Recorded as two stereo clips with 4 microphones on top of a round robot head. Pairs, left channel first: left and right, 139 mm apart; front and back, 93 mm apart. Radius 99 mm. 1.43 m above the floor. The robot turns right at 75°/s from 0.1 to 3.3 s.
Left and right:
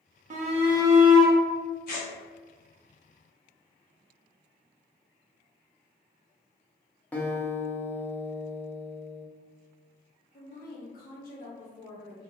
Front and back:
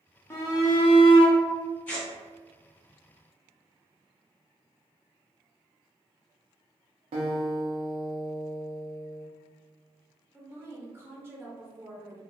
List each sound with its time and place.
0.3 s a shout: 65° right, 0.6 m; by 1.4 s 15° left, 0.6 m
1.9 s tearing paper: 70° left, 1.0 m; by 2.1 s 85° left, 1.0 m
7.1 s a guitar: 170° left, 0.6 m
10.3 s a woman speaking: 115° left, 1.1 m